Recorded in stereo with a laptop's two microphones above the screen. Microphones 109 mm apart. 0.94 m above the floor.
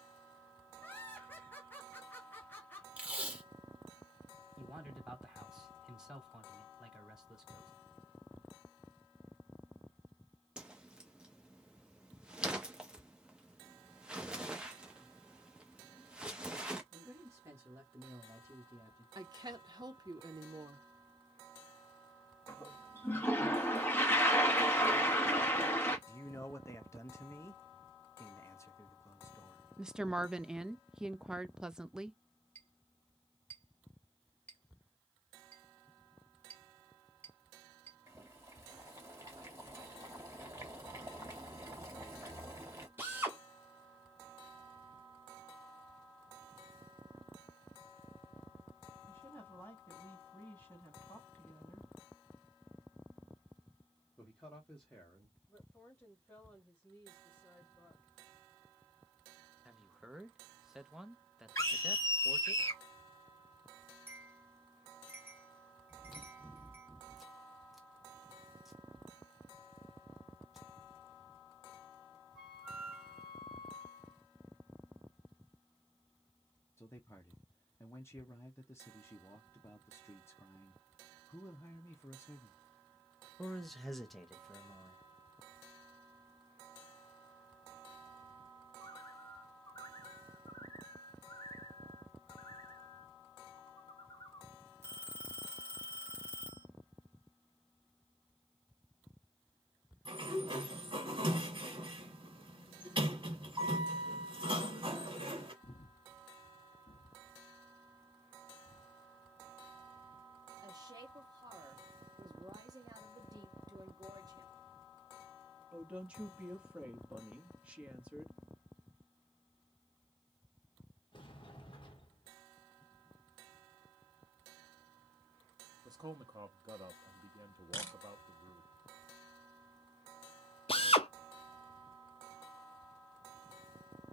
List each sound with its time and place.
0.8 s laughter: 20° left (ahead or behind), 0.9 m
3.0 s tape being pulled: 15° right (ahead or behind), 1.4 m
4.6 s a man speaking: 5° right (ahead or behind), 2.5 m
10.6 s a whoosh: 10° right (ahead or behind), 1.1 m
16.9 s a man speaking: 25° right (ahead or behind), 1.5 m
19.1 s a woman speaking: 40° right (ahead or behind), 1.1 m
22.5 s a toilet flushing: 20° left (ahead or behind), 0.6 m
26.1 s a man speaking: 25° left (ahead or behind), 0.6 m
29.8 s a woman speaking: 5° right (ahead or behind), 0.5 m
32.5 s a clink: 15° left (ahead or behind), 2.5 m
38.1 s boiling: 25° right (ahead or behind), 2 m
43.0 s a drill: 20° right (ahead or behind), 1.6 m
49.1 s a woman speaking: 15° left (ahead or behind), 2.5 m
54.2 s a man speaking: 10° left (ahead or behind), 1.1 m
55.5 s a woman speaking: 20° left (ahead or behind), 1.8 m
59.6 s a man speaking: 5° right (ahead or behind), 0.8 m
61.5 s a scream: 25° left (ahead or behind), 2 m
64.1 s a bell: 20° right (ahead or behind), 1.1 m
65.9 s chewing: centre (ahead or behind), 0.7 m
72.3 s a flute: 5° right (ahead or behind), 2 m
76.8 s a man speaking: 25° left (ahead or behind), 0.9 m
83.4 s a man speaking: centre (ahead or behind), 0.6 m
88.8 s a bird: 40° left (ahead or behind), 1.5 m
94.8 s a phone ringing: 25° right (ahead or behind), 1.8 m
100.0 s a sliding door: 50° right (ahead or behind), 1.3 m
105.6 s breathing: 65° left (ahead or behind), 0.5 m
110.6 s a woman speaking: 35° right (ahead or behind), 1.1 m
115.7 s a woman speaking: 10° right (ahead or behind), 1.5 m
121.1 s a sliding door: 50° left (ahead or behind), 0.8 m
125.8 s a man speaking: 35° right (ahead or behind), 1.0 m
127.7 s a camera shutter: 25° left (ahead or behind), 1.8 m
130.7 s a drill: 60° left (ahead or behind), 0.6 m